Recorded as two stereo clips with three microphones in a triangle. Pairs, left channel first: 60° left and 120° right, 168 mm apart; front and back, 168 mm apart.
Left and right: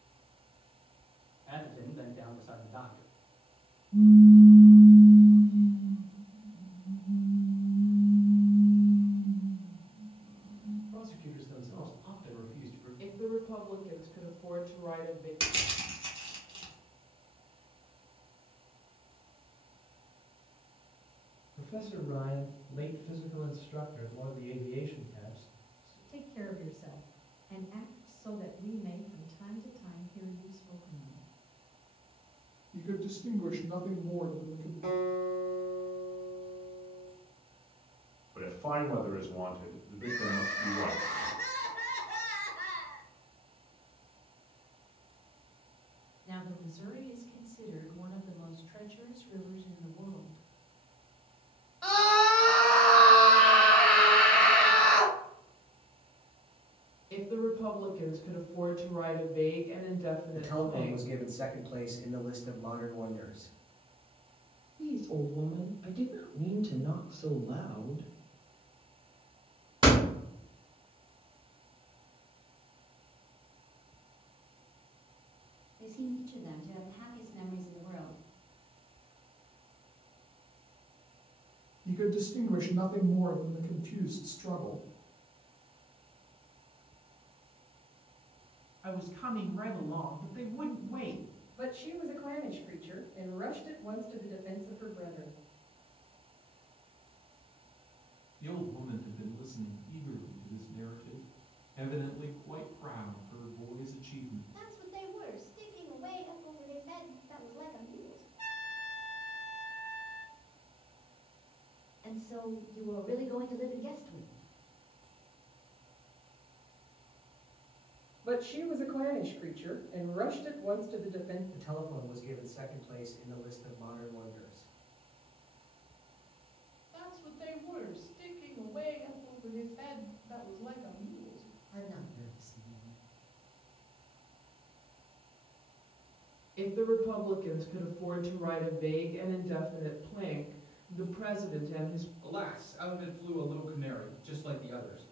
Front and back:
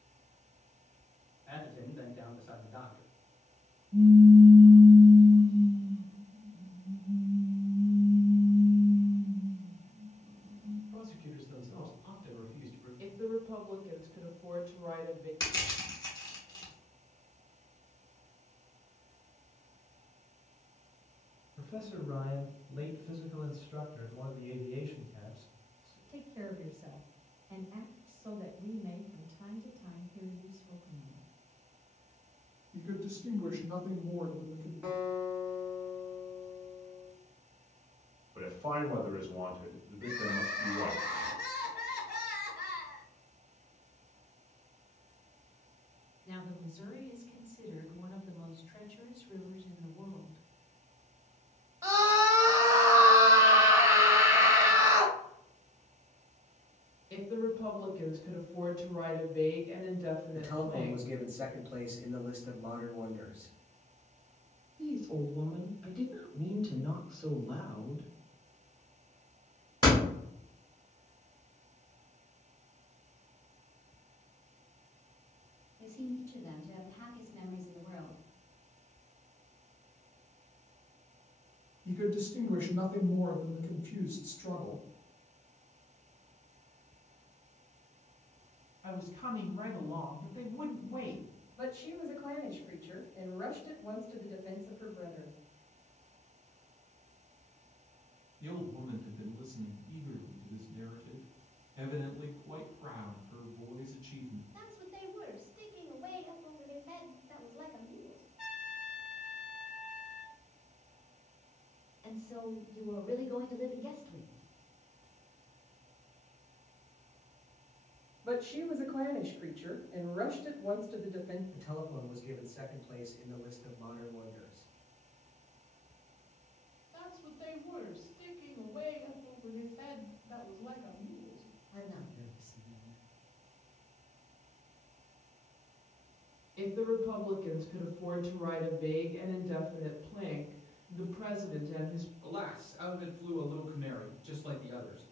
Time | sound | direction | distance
1.5 | a man speaking | 80° right | 1.6 m
3.9 | a pop | 175° left | 0.7 m
10.9 | a man speaking | 60° right | 2.0 m
13.0 | a woman speaking | 125° left | 0.9 m
15.4 | crushing | 65° right | 1.0 m
21.6 | a man speaking | 85° left | 1.1 m
26.1 | a woman speaking | 140° left | 0.9 m
32.7 | a woman speaking | 105° right | 2.0 m
34.8 | a guitar | 100° right | 1.2 m
38.4 | a man speaking | 160° right | 1.1 m
40.0 | crying | 15° right | 0.7 m
46.2 | a woman speaking | 80° right | 1.9 m
51.8 | a scream | 135° left | 0.9 m
57.1 | a woman speaking | 30° left | 1.4 m
60.3 | a man speaking | 115° right | 1.2 m
64.8 | a woman speaking | 85° right | 1.1 m
69.8 | a door slam | 60° right | 1.7 m
75.8 | a woman speaking | 60° right | 1.3 m
81.8 | a woman speaking | 70° right | 1.4 m
88.8 | a woman speaking | 45° right | 2.0 m
91.6 | a woman speaking | 55° right | 1.3 m
98.4 | a man speaking | 130° left | 1.0 m
104.5 | a woman speaking | 115° right | 1.0 m
108.4 | a trumpet | 95° right | 1.7 m
112.0 | a woman speaking | 30° left | 1.0 m
118.2 | a woman speaking | 90° right | 1.1 m
121.5 | a man speaking | 75° right | 1.8 m
126.9 | a woman speaking | 35° right | 1.3 m
131.7 | a man speaking | 30° right | 1.4 m
136.6 | a woman speaking | 95° right | 1.6 m
142.2 | a man speaking | 135° right | 1.2 m